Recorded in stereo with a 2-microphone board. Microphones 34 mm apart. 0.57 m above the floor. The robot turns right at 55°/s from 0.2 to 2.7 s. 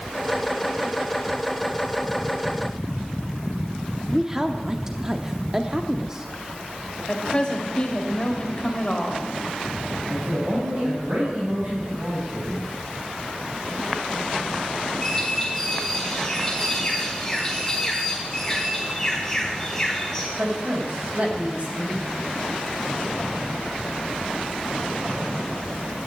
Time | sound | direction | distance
4.1 | a man speaking | 15° right (ahead or behind) | 0.7 m
7.1 | a woman speaking | 25° left (ahead or behind) | 2.5 m
10.1 | a man speaking | 55° right (ahead or behind) | 4.5 m
15.0 | a bird | 10° left (ahead or behind) | 3.5 m
20.4 | a woman speaking | 40° right (ahead or behind) | 3.5 m